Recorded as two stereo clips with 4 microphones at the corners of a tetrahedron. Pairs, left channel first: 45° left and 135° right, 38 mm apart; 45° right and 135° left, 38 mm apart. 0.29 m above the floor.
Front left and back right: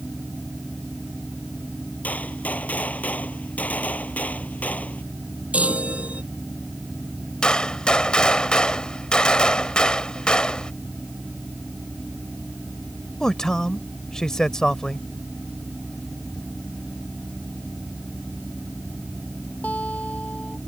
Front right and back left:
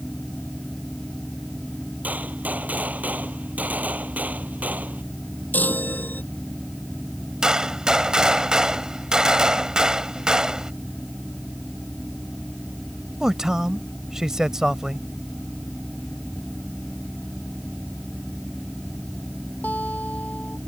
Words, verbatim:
Poor Tom, she said softly.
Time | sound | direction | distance
2.0 | a gunshot | 85° left | ?
5.5 | a chime | 85° right | ?
7.4 | a gunshot | 80° left | ?
13.2 | a man speaking | 85° left | ?
19.6 | a guitar | straight ahead | ?